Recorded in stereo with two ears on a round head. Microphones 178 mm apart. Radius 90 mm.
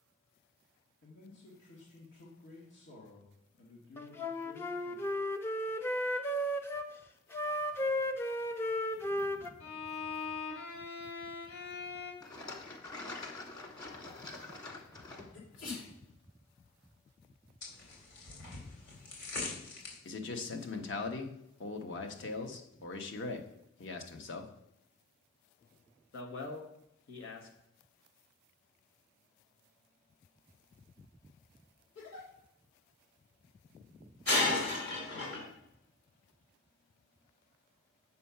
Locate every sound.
1.0 s a man speaking: 60° left (ahead or behind), 2 m
4.0 s a flute: 10° left (ahead or behind), 0.6 m
9.6 s a violin: 80° left, 2.5 m
12.2 s a rattle: 20° left (ahead or behind), 1.5 m
15.3 s a sneeze: 70° left (ahead or behind), 3.5 m
17.6 s tearing paper: 60° left (ahead or behind), 3 m
20.1 s a man speaking: 60° left (ahead or behind), 1.2 m
26.1 s a man speaking: 70° left (ahead or behind), 1.7 m
31.9 s a giggle: 65° left (ahead or behind), 5 m
34.3 s breaking glass: 60° left (ahead or behind), 3.5 m